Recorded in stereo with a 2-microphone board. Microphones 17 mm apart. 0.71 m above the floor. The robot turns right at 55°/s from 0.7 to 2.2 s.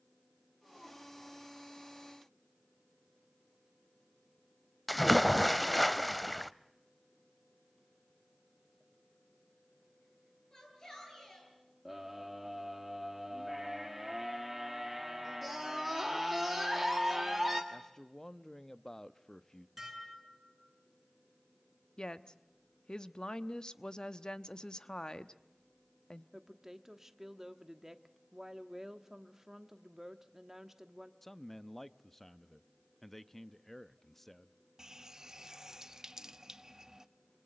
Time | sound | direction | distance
4.9 | a splash | 5° left (ahead or behind) | 0.5 m
10.5 | a shout | 30° left (ahead or behind) | 10 m
11.8 | a scream | centre (ahead or behind) | 1.6 m
17.7 | a man speaking | 30° left (ahead or behind) | 0.7 m
19.8 | dishes clattering | 15° right (ahead or behind) | 6.5 m
22.0 | a woman speaking | 50° left (ahead or behind) | 0.8 m
26.3 | a woman speaking | 25° right (ahead or behind) | 1.2 m
31.2 | a man speaking | 15° left (ahead or behind) | 0.5 m
34.8 | a running tap | 30° right (ahead or behind) | 0.7 m